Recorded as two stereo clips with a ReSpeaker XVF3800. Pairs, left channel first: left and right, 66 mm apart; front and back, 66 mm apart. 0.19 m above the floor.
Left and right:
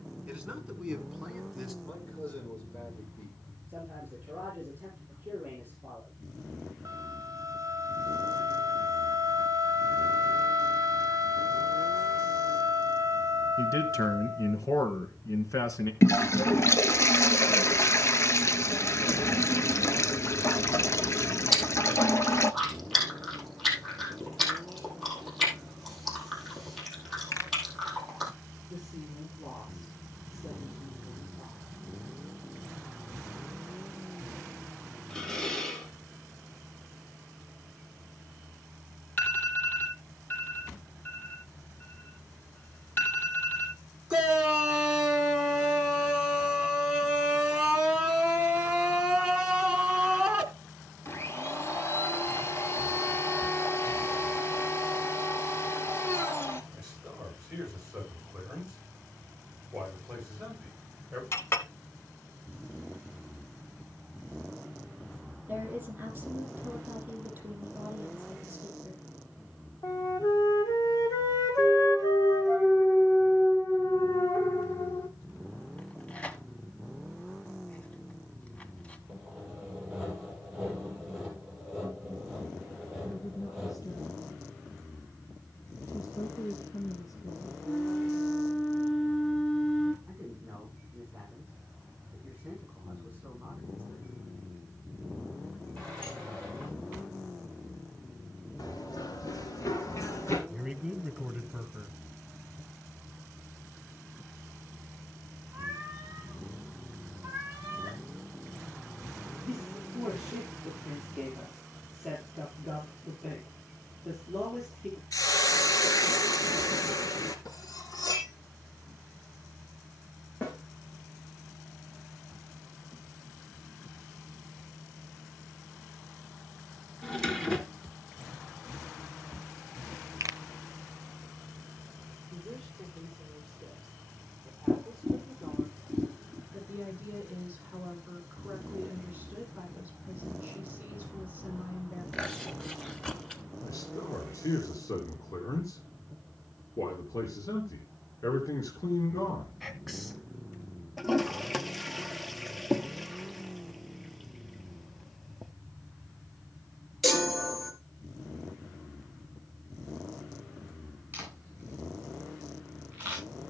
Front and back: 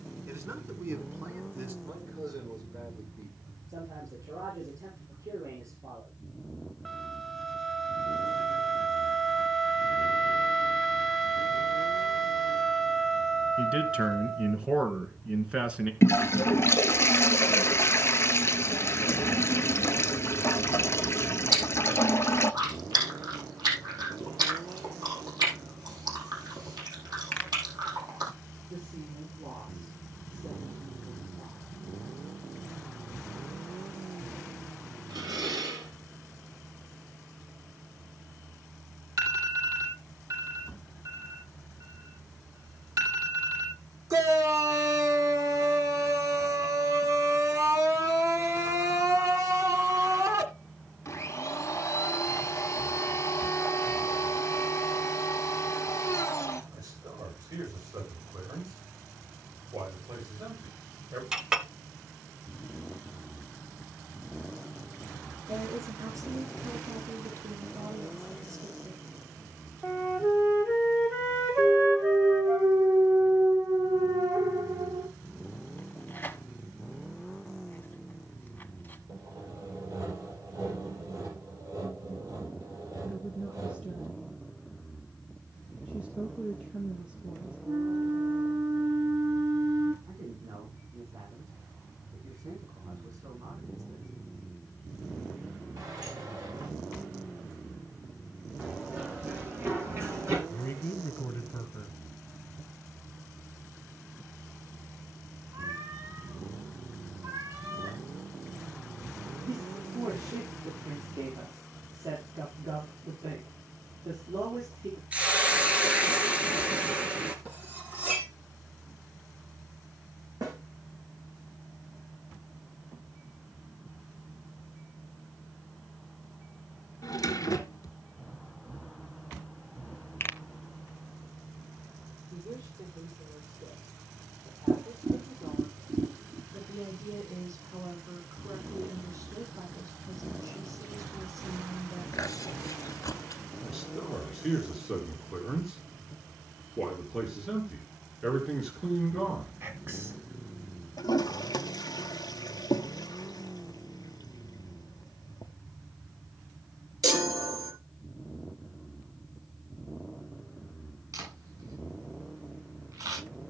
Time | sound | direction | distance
0.2 | a man speaking | 155° right | 2.5 m
1.8 | a man speaking | 160° left | 7 m
3.7 | a man speaking | 150° right | 7.5 m
6.8 | a flute | 90° right | 0.9 m
13.6 | a man speaking | 105° left | 2 m
16.0 | a toilet flushing | 45° left | 0.6 m
21.5 | chewing | straight behind | 4.5 m
27.3 | a pop | 70° left | 2.5 m
28.7 | a woman speaking | 175° right | 7.5 m
35.1 | dishes clattering | 170° left | 2.5 m
39.2 | an alarm | 150° left | 6 m
44.1 | a shout | 160° right | 2 m
51.0 | a blender | 45° left | 1.6 m
56.7 | a man speaking | 165° right | 10 m
61.3 | a clink | 105° left | 0.8 m
65.5 | a woman speaking | 150° right | 7 m
69.8 | a flute | 95° left | 3 m
71.6 | a clunk | 145° left | 1.6 m
75.8 | tearing paper | 35° left | 1.0 m
79.1 | sawing | 170° right | 6.5 m
83.1 | a woman speaking | 100° left | 2.5 m
87.7 | a flute | 170° left | 1.2 m
90.0 | a man speaking | 155° right | 10 m
95.8 | a sliding door | 170° left | 8.5 m
98.6 | running footsteps | 105° left | 5 m
100.5 | a man speaking | 25° right | 1.4 m
105.5 | a cat meowing | 150° right | 3.5 m
109.4 | a man speaking | 175° right | 4 m
115.1 | a hiss | 110° left | 3 m
117.5 | cutlery clinking | 115° left | 4.5 m
120.4 | a snare drum | 165° left | 5.5 m
127.0 | a drawer | 10° left | 1.2 m
130.2 | a pop | 55° right | 0.7 m
132.3 | a woman speaking | 175° right | 7 m
134.7 | tapping | 160° right | 1.7 m
136.5 | a woman speaking | 155° right | 8 m
142.1 | chewing | 15° left | 1.5 m
143.6 | a man speaking | 95° left | 3 m
149.6 | whispering | straight behind | 1.5 m
151.0 | a toilet flushing | straight ahead | 0.6 m
157.0 | a chime | straight behind | 3 m
161.1 | a camera shutter | 155° right | 7 m